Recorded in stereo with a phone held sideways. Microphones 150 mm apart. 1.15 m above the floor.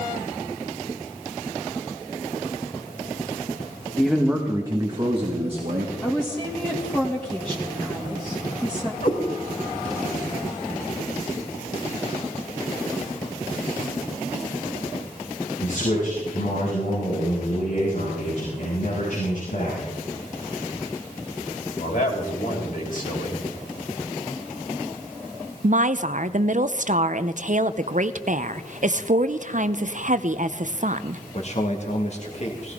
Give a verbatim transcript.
Even mercury can be frozen in this way. I was saving it for vacation, Miles. He said. He switched to Mars Normal in the liaison agent and never changed back. Well, that was one big silly. Mizar, the middle star in the tail of the Great Bear, is forty times as heavy as the Sun. What shall I tell Mister Capes?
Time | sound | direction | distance
4.0 | a man speaking | centre (ahead or behind) | 1.5 m
6.0 | a woman speaking | 10° left (ahead or behind) | 2 m
9.0 | a cat meowing | 75° left (ahead or behind) | 4 m
15.6 | a man speaking | 55° left (ahead or behind) | 6.5 m
21.8 | a man speaking | 60° left (ahead or behind) | 3.5 m
25.6 | a woman speaking | 55° right (ahead or behind) | 0.6 m
31.3 | a man speaking | 50° left (ahead or behind) | 1.8 m